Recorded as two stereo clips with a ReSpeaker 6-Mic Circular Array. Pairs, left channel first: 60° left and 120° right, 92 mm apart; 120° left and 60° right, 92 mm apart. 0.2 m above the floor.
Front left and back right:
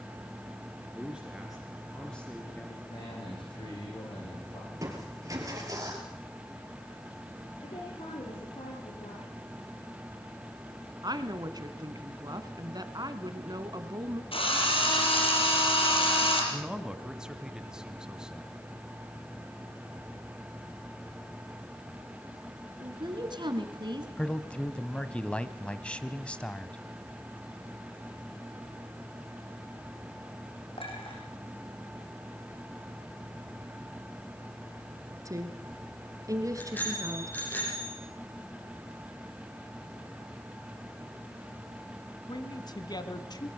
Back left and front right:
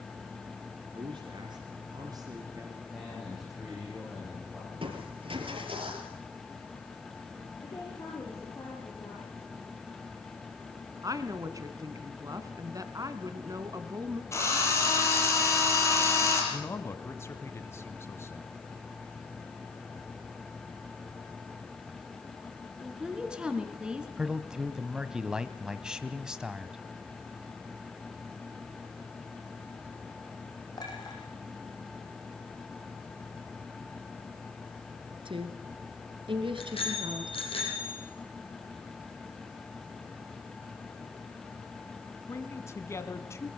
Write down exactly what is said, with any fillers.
I know what you're thinking, Fluff, and that I wouldn't know a bull moose. An onlooker, it certainly didn't seem so simple. Will you tell me, please? Hurtled through the murky light like shooting stars. Two. English chicken salad. Bringing together two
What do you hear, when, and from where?
0.9 s a man speaking: 45° right, 3 m; by 2.8 s 5° right, 2.5 m
2.9 s a man speaking: 25° left, 8 m
4.7 s crushing: 70° right, 4.5 m
7.6 s a woman speaking: 60° left, 6 m
11.0 s a woman speaking: 100° right, 1.9 m
14.3 s a drill: 60° left, 6.5 m
16.5 s a man speaking: 165° left, 1.7 m
22.8 s a woman speaking: 140° right, 3 m
24.2 s a man speaking: 5° left, 1.1 m
30.8 s a clink: 75° left, 5.5 m
35.2 s a woman speaking: 75° right, 2.5 m
36.5 s a bicycle bell: 130° left, 5.5 m
42.3 s a man speaking: 70° left, 1.8 m